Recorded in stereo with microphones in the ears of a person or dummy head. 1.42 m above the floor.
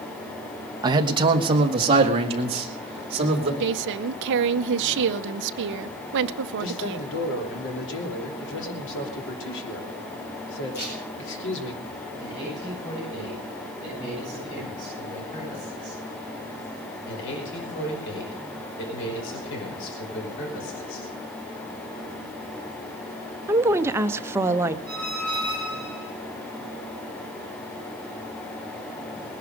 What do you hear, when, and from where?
0.8 s a man speaking: 20° right (ahead or behind), 1.3 m; by 3.5 s 35° right (ahead or behind), 3 m
3.6 s a woman speaking: 65° right (ahead or behind), 0.8 m
6.6 s a man speaking: 70° left (ahead or behind), 3 m
10.7 s tape being pulled: 60° left (ahead or behind), 4.5 m
12.2 s a man speaking: 35° left (ahead or behind), 10 m
17.1 s a man speaking: 70° left (ahead or behind), 5 m
23.5 s a woman speaking: 15° right (ahead or behind), 0.6 m
24.9 s a squeak: 60° left (ahead or behind), 4.5 m